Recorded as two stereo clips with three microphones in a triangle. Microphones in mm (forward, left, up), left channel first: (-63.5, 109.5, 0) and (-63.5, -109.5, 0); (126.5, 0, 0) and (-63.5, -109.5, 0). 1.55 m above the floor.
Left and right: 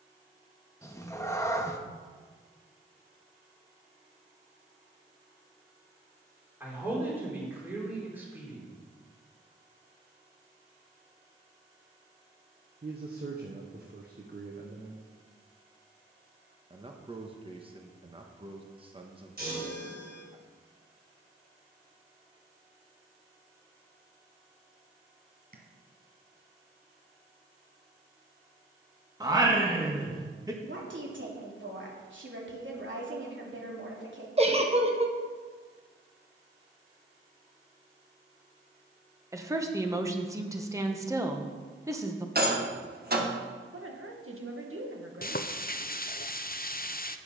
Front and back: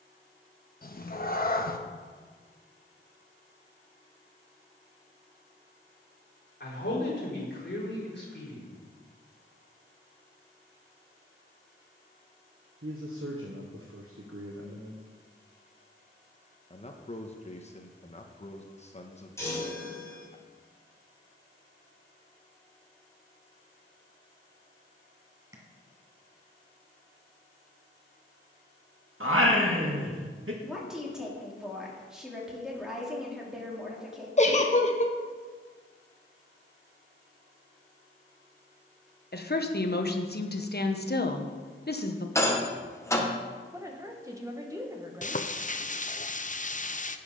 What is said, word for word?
I hold it to be clearly expedient. He is a surgeon of the first degree of eminence. And uprose Jason, and uprose the sons of Jason. Fine! What do you take me for? She repeated, rising in her bitter mortification. At first the emotion seemed to stand still. Missus What on earth did you ever do to her, Granny?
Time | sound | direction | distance
0.8 | a cat meowing | 20° left | 1.0 m
6.6 | a man speaking | 10° right | 4.5 m
12.8 | a man speaking | 135° right | 1.2 m
16.7 | a man speaking | 30° right | 1.1 m
19.4 | a chime | 50° right | 5 m
25.5 | tapping | 80° right | 2 m
29.2 | singing | 165° right | 1.6 m
30.6 | a woman speaking | 65° right | 3 m
34.4 | a giggle | 30° right | 1.1 m
39.3 | a woman speaking | 15° right | 1.2 m
42.4 | a rattle | 50° right | 1.4 m
43.7 | a woman speaking | 75° right | 1.8 m
45.2 | frying | 65° left | 0.5 m